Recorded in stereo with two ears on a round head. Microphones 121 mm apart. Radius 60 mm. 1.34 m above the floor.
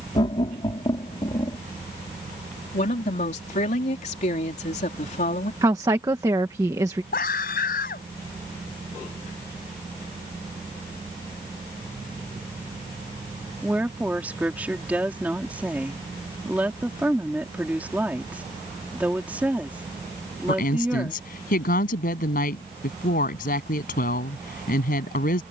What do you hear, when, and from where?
0.1 s laughter: 35° left (ahead or behind); by 1.6 s 30° left (ahead or behind)
2.7 s a woman speaking: 60° left (ahead or behind)
5.6 s a woman speaking: 25° right (ahead or behind)
7.1 s a scream: 80° left
13.6 s a woman speaking: 15° right (ahead or behind)
20.5 s a woman speaking: 75° left (ahead or behind)